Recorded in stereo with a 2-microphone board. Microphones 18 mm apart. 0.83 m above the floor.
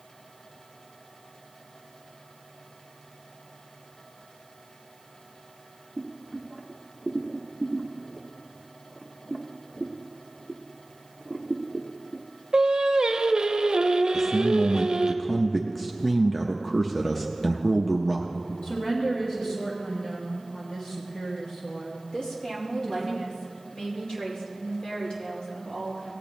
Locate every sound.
6.0 s boiling: centre (ahead or behind), 0.8 m
12.5 s singing: 55° right (ahead or behind), 0.6 m
14.1 s a man speaking: 5° left (ahead or behind), 0.6 m
18.6 s a woman speaking: 55° left (ahead or behind), 1.5 m
22.1 s a woman speaking: 60° left (ahead or behind), 3.5 m